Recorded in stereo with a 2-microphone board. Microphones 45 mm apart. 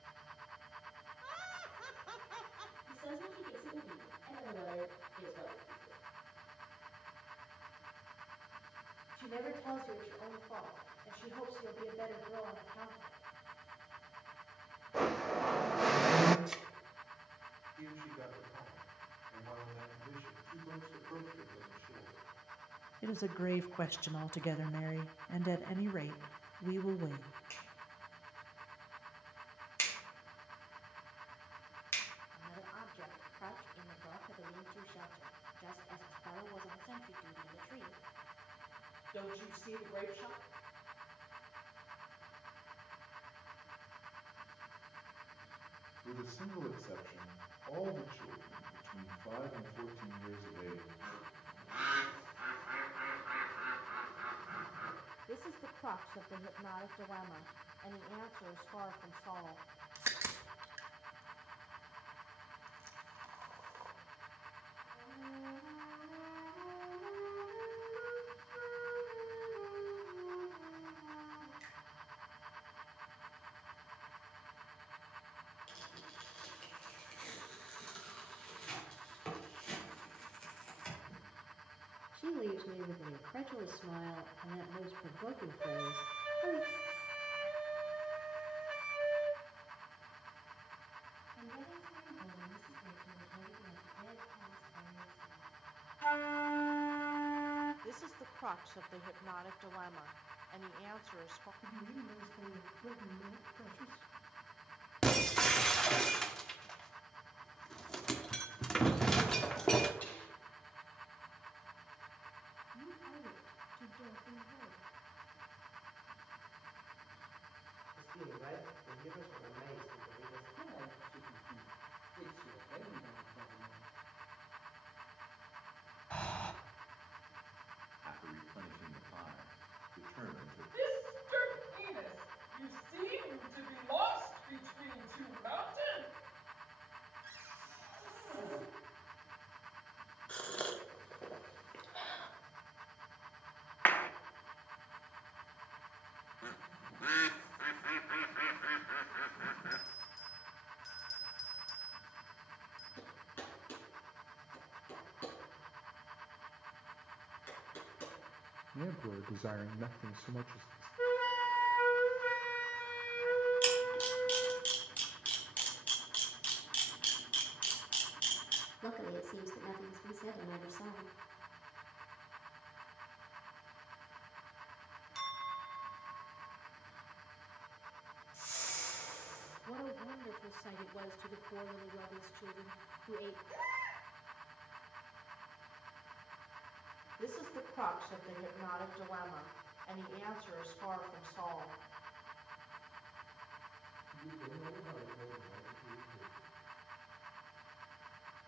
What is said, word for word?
It sounds like he gets it with me, and then the weather is what it is. She never tells you it's your own fault, and she hopes you'll be a better girl on account of it. In she got the call, and while in that condition, two boats approached the village shore. It is a grave question altogether, Mary, and at any rate, we will wait. Another object crouched in the dark of the lean-to shelter, just as Estella was on sentry duty in the tree. Don't you see the grape shot? With a single exception, all the children between five and fourteen years of age. This is the crux of the hypnotic dilemma, and the answer is far from solved. She leaves me with an incredulous smile and that most provoking phrase, hurry. I'm getting terrible when Missus Baker was waving at the dead past various days. This is the crux of the hypnotic dilemma, and the answer is far... Did you eat a nice bowl of bread and milk, Precious? You edit to death in bed. This being read, the viewers were amazed at the reader's scientific dissuading of government. After replenishing the fire, determined to... Mister Penis, you seem to be lost between two mountains. The Emperor, desiring nothing so much as Luckily, it seems that nothing has been said on either side. What a wonderful sight it was to the poor little Ruggles children who ate... This is the crux of the hypnotic dilemma, and the answer is far from solved. You don't know how to go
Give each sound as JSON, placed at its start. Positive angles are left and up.
{"t": 1.2, "sound": "laughter", "side_deg": -15, "distance_m": 1.0}
{"t": 2.9, "sound": "a woman speaking", "side_deg": -30, "distance_m": 6.5}
{"t": 9.2, "sound": "a woman speaking", "side_deg": 55, "distance_m": 4.0}
{"t": 14.9, "sound": "a blender", "side_deg": 0, "distance_m": 0.6}
{"t": 16.5, "sound": "a thud", "side_deg": -10, "distance_m": 1.4}
{"t": 17.8, "sound": "a man speaking", "side_deg": -65, "distance_m": 5.0}
{"t": 23.0, "sound": "a woman speaking", "side_deg": 70, "distance_m": 0.6}
{"t": 27.5, "sound": "a clap", "side_deg": 65, "distance_m": 2.5}
{"t": 32.3, "sound": "a woman speaking", "side_deg": 40, "distance_m": 1.7}
{"t": 39.1, "sound": "a woman speaking", "side_deg": 85, "distance_m": 3.5}
{"t": 46.0, "sound": "a man speaking", "side_deg": 80, "distance_m": 2.5}
{"t": 51.0, "sound": "a bird", "side_deg": -20, "distance_m": 7.5}
{"t": 55.3, "sound": "a woman speaking", "side_deg": 50, "distance_m": 0.6}
{"t": 60.0, "sound": "a crack", "side_deg": -85, "distance_m": 1.4}
{"t": 64.8, "sound": "a flute", "side_deg": -15, "distance_m": 7.0}
{"t": 71.6, "sound": "a finger snap", "side_deg": -15, "distance_m": 4.0}
{"t": 75.7, "sound": "tearing paper", "side_deg": 20, "distance_m": 4.0}
{"t": 82.1, "sound": "a woman speaking", "side_deg": -35, "distance_m": 1.1}
{"t": 85.6, "sound": "a flute", "side_deg": -20, "distance_m": 1.2}
{"t": 91.3, "sound": "a woman speaking", "side_deg": 50, "distance_m": 7.0}
{"t": 96.0, "sound": "a flute", "side_deg": 45, "distance_m": 0.6}
{"t": 97.8, "sound": "a woman speaking", "side_deg": -5, "distance_m": 0.5}
{"t": 101.6, "sound": "a man speaking", "side_deg": 40, "distance_m": 2.0}
{"t": 105.0, "sound": "breaking glass", "side_deg": 10, "distance_m": 1.4}
{"t": 110.0, "sound": "a snare drum", "side_deg": 40, "distance_m": 5.5}
{"t": 112.7, "sound": "a woman speaking", "side_deg": 15, "distance_m": 1.4}
{"t": 118.0, "sound": "a man speaking", "side_deg": -35, "distance_m": 5.0}
{"t": 120.6, "sound": "a man speaking", "side_deg": 55, "distance_m": 2.5}
{"t": 126.1, "sound": "breathing", "side_deg": 25, "distance_m": 1.2}
{"t": 128.0, "sound": "a man speaking", "side_deg": -80, "distance_m": 1.5}
{"t": 130.7, "sound": "a shout", "side_deg": -70, "distance_m": 4.0}
{"t": 137.2, "sound": "a cupboard door", "side_deg": -85, "distance_m": 3.0}
{"t": 140.3, "sound": "a gasp", "side_deg": 30, "distance_m": 1.6}
{"t": 143.8, "sound": "a clap", "side_deg": 45, "distance_m": 0.7}
{"t": 146.4, "sound": "a bird", "side_deg": 50, "distance_m": 0.8}
{"t": 149.7, "sound": "a bell", "side_deg": -5, "distance_m": 3.5}
{"t": 153.0, "sound": "hammering", "side_deg": 55, "distance_m": 4.5}
{"t": 158.7, "sound": "a man speaking", "side_deg": -30, "distance_m": 0.5}
{"t": 161.0, "sound": "a flute", "side_deg": 40, "distance_m": 1.8}
{"t": 163.6, "sound": "a camera shutter", "side_deg": 35, "distance_m": 3.0}
{"t": 168.8, "sound": "a woman speaking", "side_deg": 70, "distance_m": 1.7}
{"t": 175.2, "sound": "a clink", "side_deg": -5, "distance_m": 4.0}
{"t": 178.3, "sound": "a whoosh", "side_deg": 60, "distance_m": 5.0}
{"t": 179.7, "sound": "a woman speaking", "side_deg": 70, "distance_m": 1.4}
{"t": 183.5, "sound": "a baby crying", "side_deg": -60, "distance_m": 2.5}
{"t": 187.2, "sound": "a woman speaking", "side_deg": 30, "distance_m": 2.5}
{"t": 194.1, "sound": "a man speaking", "side_deg": 15, "distance_m": 4.0}